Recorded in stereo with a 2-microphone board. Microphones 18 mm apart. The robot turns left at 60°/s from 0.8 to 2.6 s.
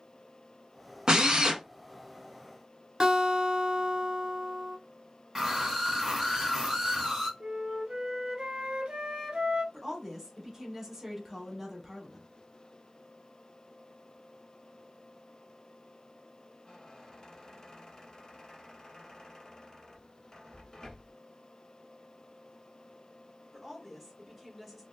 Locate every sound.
1.1 s a drill: 90° right, 0.7 m; by 1.6 s 125° right, 0.7 m
3.0 s a guitar: 35° right (ahead or behind), 1.0 m
5.3 s a scream: 25° right (ahead or behind), 1.6 m
7.4 s a flute: 50° right (ahead or behind), 0.9 m
9.7 s a woman speaking: 20° right (ahead or behind), 1.0 m
16.6 s a squeak: 35° left (ahead or behind), 1.3 m
23.5 s a woman speaking: 5° right (ahead or behind), 1.7 m